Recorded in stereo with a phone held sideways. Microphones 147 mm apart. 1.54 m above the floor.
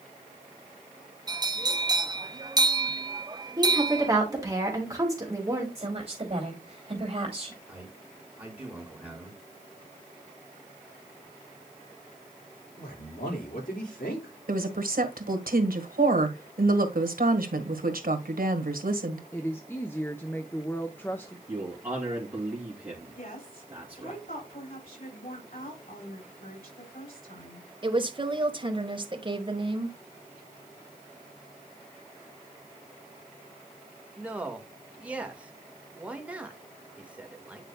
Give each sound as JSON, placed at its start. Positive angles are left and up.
{"t": 1.3, "sound": "a bell", "side_deg": -30, "distance_m": 0.6}
{"t": 3.6, "sound": "a woman speaking", "side_deg": -25, "distance_m": 3.0}
{"t": 5.8, "sound": "a woman speaking", "side_deg": -40, "distance_m": 2.5}
{"t": 7.7, "sound": "a man speaking", "side_deg": -15, "distance_m": 4.0}
{"t": 12.8, "sound": "a man speaking", "side_deg": 85, "distance_m": 4.5}
{"t": 14.5, "sound": "a woman speaking", "side_deg": -80, "distance_m": 1.6}
{"t": 19.3, "sound": "a woman speaking", "side_deg": 15, "distance_m": 0.7}
{"t": 21.5, "sound": "a man speaking", "side_deg": -15, "distance_m": 3.0}
{"t": 23.2, "sound": "a woman speaking", "side_deg": 80, "distance_m": 4.5}
{"t": 27.8, "sound": "a woman speaking", "side_deg": -35, "distance_m": 1.4}
{"t": 34.2, "sound": "a man speaking", "side_deg": -10, "distance_m": 1.7}